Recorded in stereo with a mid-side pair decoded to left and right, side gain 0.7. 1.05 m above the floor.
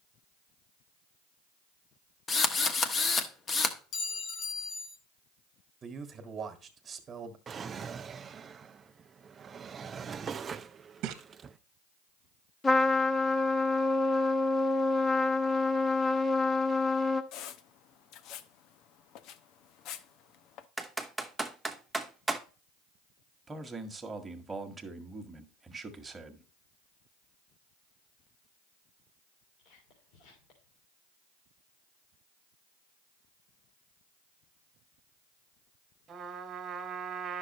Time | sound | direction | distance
2.3 | a drill | 30° left | 1.1 m
3.9 | a clink | 45° left | 2 m
5.8 | a man speaking | 35° right | 1.6 m
7.5 | a drawer | 30° right | 0.5 m
11.0 | a splash | 60° right | 1.2 m
12.6 | a trumpet | 20° left | 1.1 m
17.3 | a squeak | 60° left | 0.7 m
20.8 | typing on a keyboard | 5° right | 0.9 m
23.5 | a man speaking | 15° right | 1.5 m
29.6 | whispering | 70° left | 3 m
36.1 | a trumpet | 35° right | 1.7 m